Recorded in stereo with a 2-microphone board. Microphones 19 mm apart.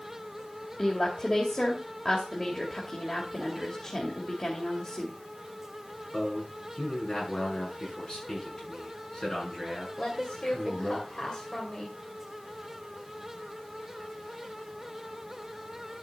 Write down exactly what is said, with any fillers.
Any luck today, sir? Asked the Major, tucking a napkin under his chin and beginning on the soup. Oh, you knew that well enough before speaking to me, said Andrea. Let the stupid oh, cup pass from me.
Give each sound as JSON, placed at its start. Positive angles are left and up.
{"t": 0.8, "sound": "a woman speaking", "side_deg": 40, "distance_m": 2.5}
{"t": 6.1, "sound": "a man speaking", "side_deg": 45, "distance_m": 5.5}
{"t": 10.0, "sound": "a woman speaking", "side_deg": 50, "distance_m": 2.5}